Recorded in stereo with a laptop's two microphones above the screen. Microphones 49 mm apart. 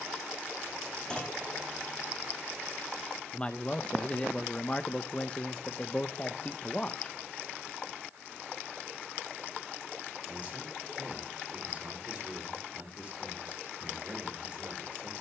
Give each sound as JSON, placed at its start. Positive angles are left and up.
{"t": 1.1, "sound": "a clunk", "side_deg": 20, "distance_m": 2.0}
{"t": 3.3, "sound": "a man speaking", "side_deg": 25, "distance_m": 0.6}
{"t": 10.3, "sound": "a man speaking", "side_deg": -25, "distance_m": 3.5}